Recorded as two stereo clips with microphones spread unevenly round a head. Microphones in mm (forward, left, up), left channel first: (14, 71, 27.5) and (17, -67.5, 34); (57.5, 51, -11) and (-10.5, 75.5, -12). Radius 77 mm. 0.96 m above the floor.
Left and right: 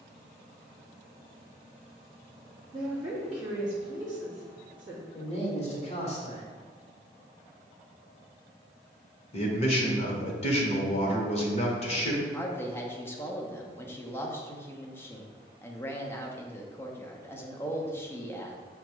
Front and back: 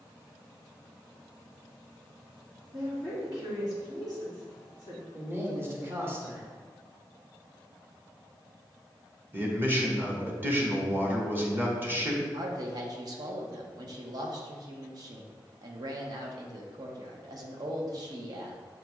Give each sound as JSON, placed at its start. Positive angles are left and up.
{"t": 2.7, "sound": "a woman speaking", "azimuth_deg": -150, "distance_m": 1.7}
{"t": 5.1, "sound": "a man speaking", "azimuth_deg": 110, "distance_m": 1.1}
{"t": 9.3, "sound": "a man speaking", "azimuth_deg": 105, "distance_m": 1.1}
{"t": 12.3, "sound": "a man speaking", "azimuth_deg": 160, "distance_m": 0.6}